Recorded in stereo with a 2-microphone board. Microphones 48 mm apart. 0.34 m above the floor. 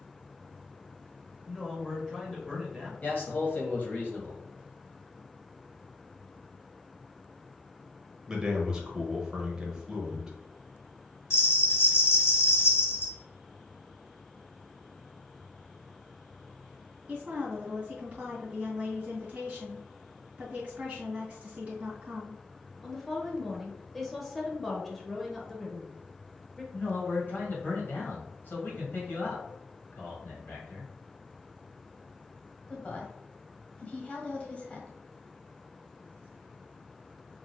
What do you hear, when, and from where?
1.5 s a man speaking: 10° left (ahead or behind), 1.3 m
3.0 s a man speaking: 40° left (ahead or behind), 2.0 m
8.3 s a man speaking: 15° right (ahead or behind), 1.2 m
11.3 s a bell: 65° left (ahead or behind), 1.0 m
17.1 s a woman speaking: 30° right (ahead or behind), 2.5 m
22.8 s a woman speaking: centre (ahead or behind), 1.1 m
26.7 s a man speaking: 50° left (ahead or behind), 2 m
32.7 s a woman speaking: 30° left (ahead or behind), 1.6 m